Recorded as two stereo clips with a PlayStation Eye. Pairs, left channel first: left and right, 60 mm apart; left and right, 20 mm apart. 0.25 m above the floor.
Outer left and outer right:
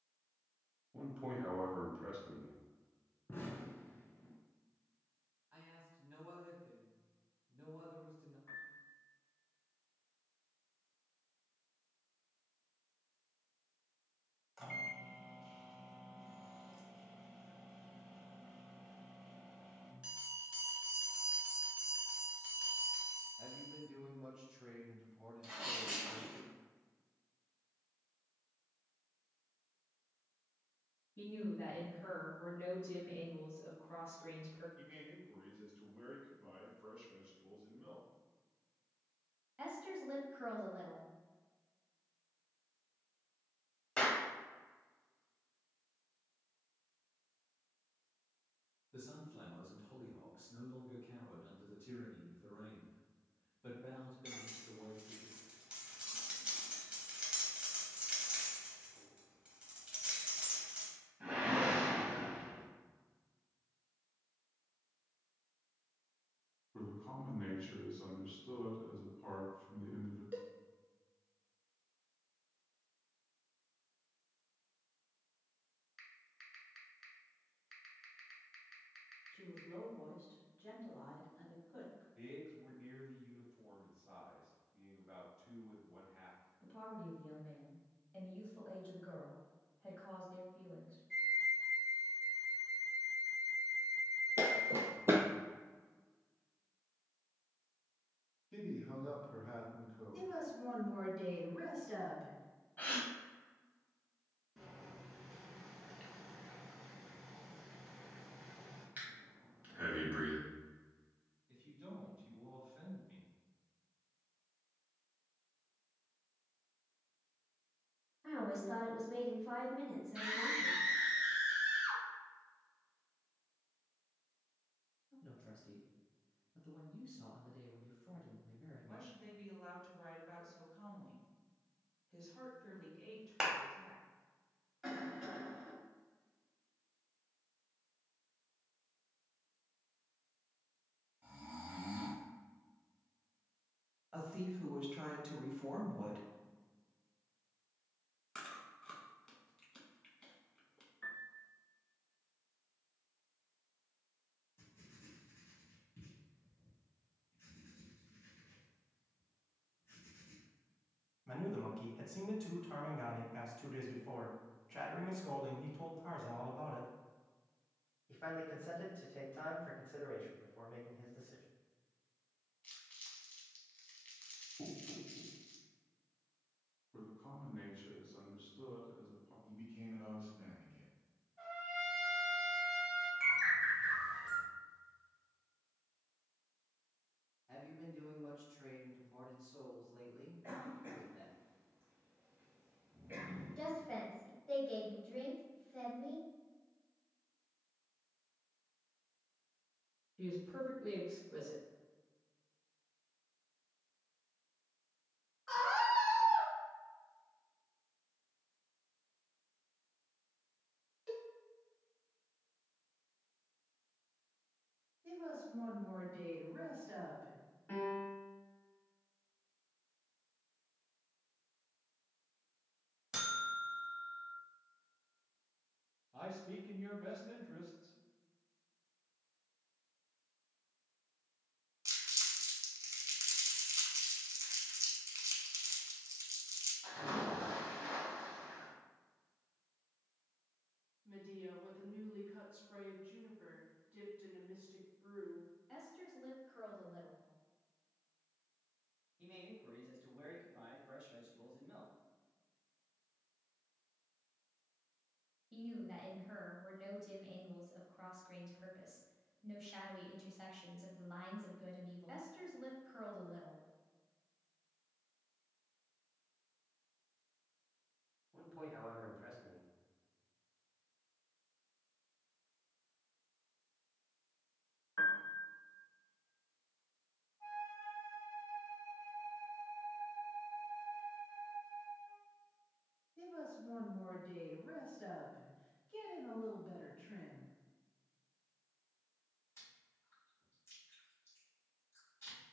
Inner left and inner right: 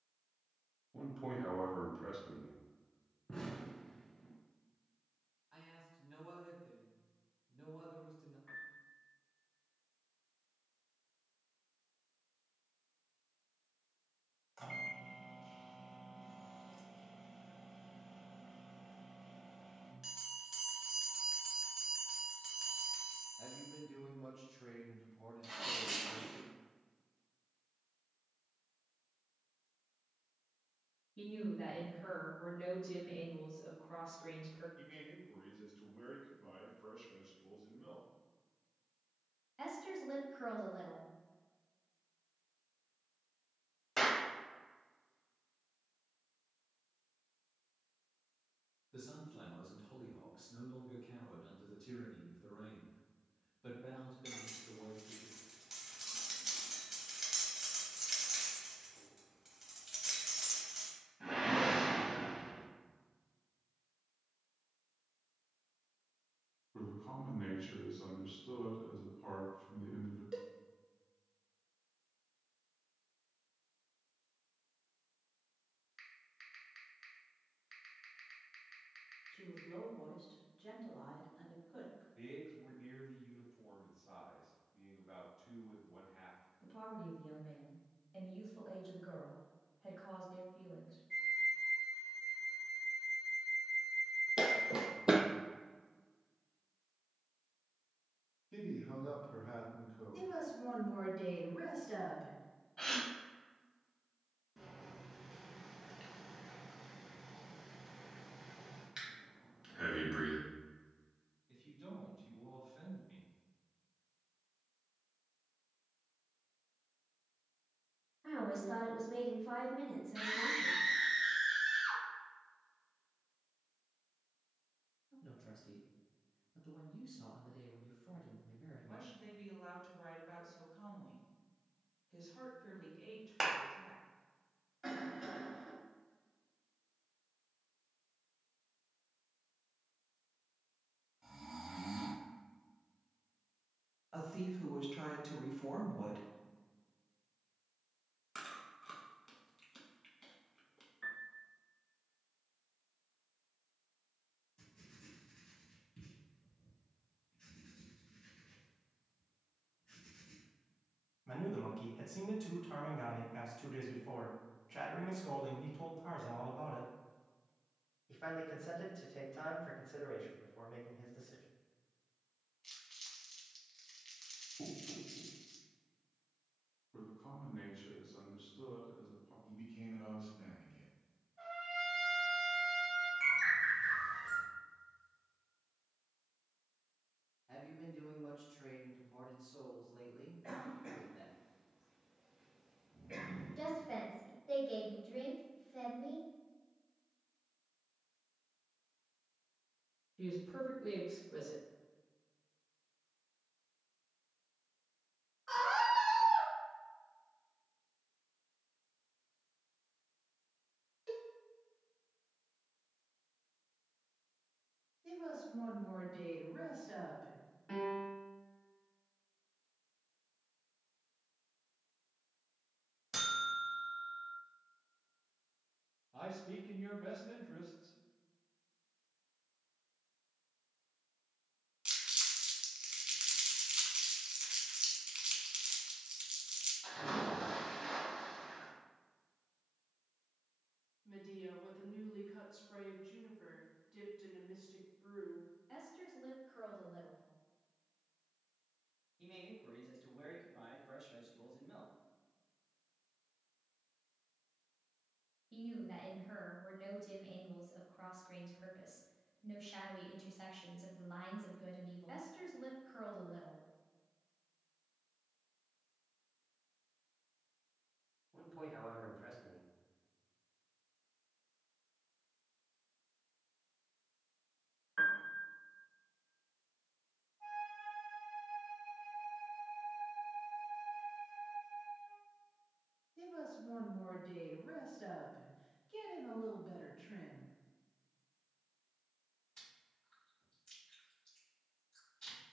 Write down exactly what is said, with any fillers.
One point, however, impressed me. I asked no other thing. No other was denied. Have you been doing much trade in departed souls lately? He knew that in Kerr were no dim angles of cross-grained cur He made inquiries as to where he could buy fresh vegetables and milk. Esther's lip curled a little. The sunflowers and hollyhocks no longer cowered under the tyranny of the rain, but bowed beneath the weight of the Where the common nature is understood as apart from the individual. She was low-voiced, gentle-eyed, and a cook. The eggs were nearly uniform in size, being about two and one half. The poverty of the young man, and the youthful age of the girl, had caused their feelings. Kitty hung up her hat and coat. Give us one more day to rest up and... Heavy breathing. If you don't, you will offend me. I always thought it was made in five minutes and wanted. No, Trusty. But the one you saw on the day when you fraudulently married me... Why should they be allowed to ride about so calmly? His heart fairly ached for the attack. A thief who was trying to reform would. Manu the monkey had seen the two Tarmangani pass two days before. Chattering and scolding, he told Tarzan all about it. He finally consented to take time for consideration before making his decision. Where the common nature is understood as a part. He became an honest man again. Have you been doing much trade in departed souls lately? Wait then. Just fancy. They gave me drink, fed me. She is perfectly exquisite. Give us one more day to rest up and... I speak in your best interests. Medea, with a newly cut spray of juniper, dipped in a mystic brew. Esther's lip curled a little. He made inquiries as to where he could buy fresh vegetables and milk. He knew that in her were no dim angles of cross-grained purpose, no shadowy intersections of the lines of good and evil. Esther's lip curled a little. One point, however, impressed me. Give us one more day to rest up and get in a little better trim.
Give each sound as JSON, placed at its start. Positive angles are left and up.
{"t": 0.9, "sound": "a man speaking", "side_deg": -20, "distance_m": 1.0}
{"t": 3.3, "sound": "an explosion", "side_deg": 40, "distance_m": 0.7}
{"t": 5.5, "sound": "a man speaking", "side_deg": -30, "distance_m": 1.3}
{"t": 8.5, "sound": "a piano", "side_deg": 55, "distance_m": 1.1}
{"t": 14.6, "sound": "a microwave", "side_deg": -5, "distance_m": 0.7}
{"t": 20.0, "sound": "a bell", "side_deg": -20, "distance_m": 1.0}
{"t": 23.4, "sound": "a man speaking", "side_deg": -10, "distance_m": 0.9}
{"t": 25.4, "sound": "a sneeze", "side_deg": -10, "distance_m": 1.7}
{"t": 31.2, "sound": "a woman speaking", "side_deg": 40, "distance_m": 1.4}
{"t": 34.8, "sound": "a man speaking", "side_deg": -15, "distance_m": 1.5}
{"t": 39.6, "sound": "a woman speaking", "side_deg": -25, "distance_m": 1.1}
{"t": 44.0, "sound": "a clap", "side_deg": 20, "distance_m": 0.7}
{"t": 48.9, "sound": "a man speaking", "side_deg": 40, "distance_m": 1.7}
{"t": 54.2, "sound": "cutlery clinking", "side_deg": -20, "distance_m": 0.7}
{"t": 61.2, "sound": "a whoosh", "side_deg": -20, "distance_m": 0.8}
{"t": 66.7, "sound": "a man speaking", "side_deg": 15, "distance_m": 1.5}
{"t": 70.3, "sound": "a cowbell", "side_deg": -35, "distance_m": 0.7}
{"t": 76.0, "sound": "typing on a keyboard", "side_deg": 5, "distance_m": 0.8}
{"t": 79.3, "sound": "a woman speaking", "side_deg": 40, "distance_m": 1.6}
{"t": 82.2, "sound": "a man speaking", "side_deg": -10, "distance_m": 1.2}
{"t": 86.6, "sound": "a woman speaking", "side_deg": 20, "distance_m": 1.5}
{"t": 91.1, "sound": "a flute", "side_deg": 5, "distance_m": 0.9}
{"t": 94.4, "sound": "footsteps", "side_deg": -45, "distance_m": 0.6}
{"t": 98.5, "sound": "a man speaking", "side_deg": 5, "distance_m": 1.1}
{"t": 100.1, "sound": "a woman speaking", "side_deg": 0, "distance_m": 1.8}
{"t": 102.8, "sound": "a gasp", "side_deg": 30, "distance_m": 0.7}
{"t": 104.6, "sound": "boiling", "side_deg": 0, "distance_m": 0.9}
{"t": 109.0, "sound": "breathing", "side_deg": -30, "distance_m": 1.2}
{"t": 111.5, "sound": "a man speaking", "side_deg": -20, "distance_m": 1.3}
{"t": 118.2, "sound": "a woman speaking", "side_deg": 0, "distance_m": 1.6}
{"t": 120.2, "sound": "a scream", "side_deg": -15, "distance_m": 1.1}
{"t": 125.1, "sound": "a man speaking", "side_deg": 20, "distance_m": 1.0}
{"t": 128.9, "sound": "a woman speaking", "side_deg": 10, "distance_m": 1.4}
{"t": 133.4, "sound": "a clap", "side_deg": -10, "distance_m": 0.7}
{"t": 134.8, "sound": "a cough", "side_deg": -5, "distance_m": 1.4}
{"t": 141.2, "sound": "snoring", "side_deg": -30, "distance_m": 1.4}
{"t": 144.1, "sound": "a woman speaking", "side_deg": -15, "distance_m": 0.9}
{"t": 148.3, "sound": "chewing", "side_deg": 15, "distance_m": 0.9}
{"t": 151.0, "sound": "a piano", "side_deg": 40, "distance_m": 0.5}
{"t": 154.6, "sound": "writing", "side_deg": 45, "distance_m": 1.4}
{"t": 161.3, "sound": "a man speaking", "side_deg": 5, "distance_m": 1.2}
{"t": 168.1, "sound": "a man speaking", "side_deg": 30, "distance_m": 1.5}
{"t": 172.6, "sound": "crumpling", "side_deg": 25, "distance_m": 0.7}
{"t": 174.6, "sound": "knocking", "side_deg": 50, "distance_m": 1.3}
{"t": 176.9, "sound": "a man speaking", "side_deg": 20, "distance_m": 1.4}
{"t": 179.4, "sound": "a man speaking", "side_deg": -25, "distance_m": 1.5}
{"t": 181.4, "sound": "a trumpet", "side_deg": 0, "distance_m": 1.7}
{"t": 183.2, "sound": "a bird", "side_deg": -10, "distance_m": 0.6}
{"t": 187.5, "sound": "a man speaking", "side_deg": 5, "distance_m": 1.5}
{"t": 190.4, "sound": "a cough", "side_deg": -35, "distance_m": 1.7}
{"t": 193.6, "sound": "a woman speaking", "side_deg": 15, "distance_m": 1.1}
{"t": 200.2, "sound": "a woman speaking", "side_deg": 0, "distance_m": 1.0}
{"t": 205.5, "sound": "a scream", "side_deg": 0, "distance_m": 1.4}
{"t": 211.1, "sound": "a cowbell", "side_deg": -10, "distance_m": 1.5}
{"t": 215.0, "sound": "a woman speaking", "side_deg": -40, "distance_m": 1.4}
{"t": 217.7, "sound": "a piano", "side_deg": 35, "distance_m": 0.8}
{"t": 223.1, "sound": "a buzzer", "side_deg": -10, "distance_m": 1.0}
{"t": 226.1, "sound": "a man speaking", "side_deg": -10, "distance_m": 1.1}
{"t": 231.8, "sound": "crumpling", "side_deg": -65, "distance_m": 0.6}
{"t": 236.8, "sound": "a splash", "side_deg": 50, "distance_m": 1.9}
{"t": 241.1, "sound": "a woman speaking", "side_deg": -30, "distance_m": 1.8}
{"t": 245.7, "sound": "a woman speaking", "side_deg": 0, "distance_m": 1.3}
{"t": 249.2, "sound": "a man speaking", "side_deg": -20, "distance_m": 1.3}
{"t": 255.5, "sound": "a woman speaking", "side_deg": -5, "distance_m": 0.9}
{"t": 262.1, "sound": "a woman speaking", "side_deg": -15, "distance_m": 0.9}
{"t": 268.3, "sound": "a man speaking", "side_deg": -10, "distance_m": 1.6}
{"t": 275.0, "sound": "a piano", "side_deg": 85, "distance_m": 0.6}
{"t": 277.4, "sound": "a flute", "side_deg": 45, "distance_m": 1.7}
{"t": 283.2, "sound": "a woman speaking", "side_deg": 25, "distance_m": 1.2}
{"t": 289.6, "sound": "chewing", "side_deg": 45, "distance_m": 1.9}